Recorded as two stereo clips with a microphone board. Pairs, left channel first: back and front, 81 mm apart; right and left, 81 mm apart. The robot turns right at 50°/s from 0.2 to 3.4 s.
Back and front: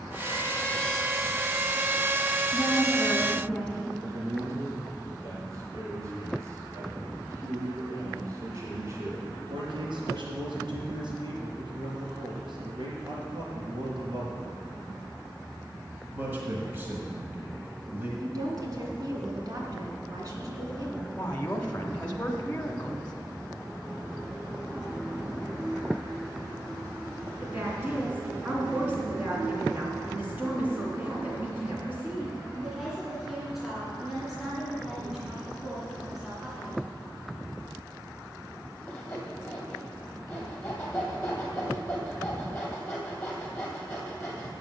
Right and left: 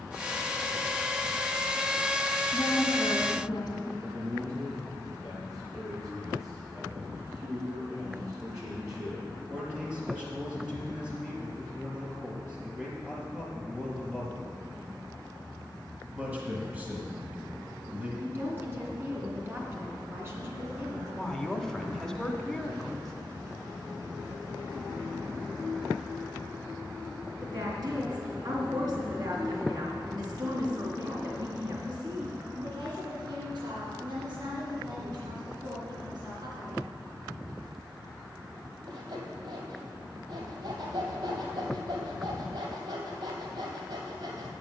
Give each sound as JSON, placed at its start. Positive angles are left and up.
{"t": 2.5, "sound": "a woman speaking", "azimuth_deg": -145, "distance_m": 1.8}
{"t": 4.0, "sound": "a man speaking", "azimuth_deg": 50, "distance_m": 5.0}
{"t": 9.5, "sound": "a man speaking", "azimuth_deg": 10, "distance_m": 4.5}
{"t": 16.1, "sound": "a man speaking", "azimuth_deg": 40, "distance_m": 1.4}
{"t": 18.2, "sound": "a woman speaking", "azimuth_deg": 30, "distance_m": 3.0}
{"t": 21.1, "sound": "a woman speaking", "azimuth_deg": -175, "distance_m": 1.0}
{"t": 27.4, "sound": "a woman speaking", "azimuth_deg": 65, "distance_m": 3.5}
{"t": 32.5, "sound": "a woman speaking", "azimuth_deg": 85, "distance_m": 3.0}
{"t": 38.9, "sound": "sawing", "azimuth_deg": 110, "distance_m": 2.5}